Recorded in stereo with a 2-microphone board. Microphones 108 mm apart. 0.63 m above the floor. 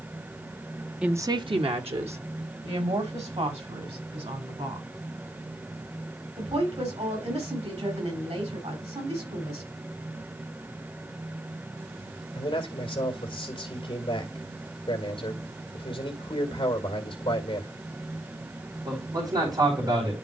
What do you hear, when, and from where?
1.0 s a woman speaking: 5° right (ahead or behind), 0.7 m; by 4.8 s 75° right (ahead or behind), 6 m
6.4 s a woman speaking: 80° right, 5 m
12.3 s a man speaking: 50° left (ahead or behind), 2 m
18.9 s a man speaking: 40° right (ahead or behind), 3.5 m